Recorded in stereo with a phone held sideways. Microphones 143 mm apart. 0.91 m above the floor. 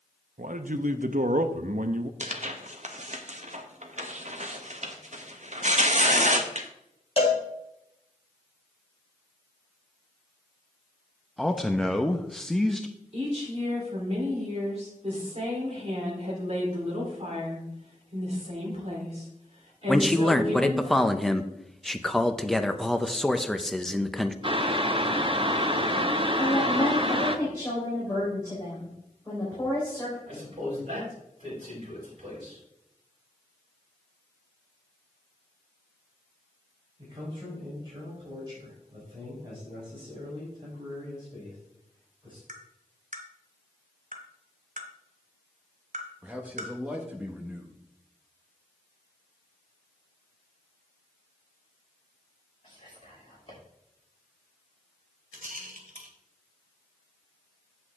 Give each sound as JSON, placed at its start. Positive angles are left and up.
{"t": 0.4, "sound": "a man speaking", "side_deg": -70, "distance_m": 0.8}
{"t": 2.2, "sound": "tearing paper", "side_deg": -55, "distance_m": 1.1}
{"t": 7.2, "sound": "a cowbell", "side_deg": 45, "distance_m": 2.5}
{"t": 11.4, "sound": "a man speaking", "side_deg": 5, "distance_m": 0.6}
{"t": 13.1, "sound": "a woman speaking", "side_deg": -50, "distance_m": 3.5}
{"t": 19.9, "sound": "a man speaking", "side_deg": 5, "distance_m": 0.6}
{"t": 24.4, "sound": "boiling", "side_deg": -40, "distance_m": 0.6}
{"t": 26.4, "sound": "a woman speaking", "side_deg": 15, "distance_m": 4.0}
{"t": 30.3, "sound": "a man speaking", "side_deg": -50, "distance_m": 5.5}
{"t": 37.0, "sound": "a man speaking", "side_deg": -35, "distance_m": 4.5}
{"t": 42.5, "sound": "tapping", "side_deg": -65, "distance_m": 1.4}
{"t": 46.2, "sound": "a man speaking", "side_deg": -10, "distance_m": 1.3}
{"t": 52.6, "sound": "whispering", "side_deg": 35, "distance_m": 5.5}
{"t": 55.3, "sound": "a rattle", "side_deg": -80, "distance_m": 1.6}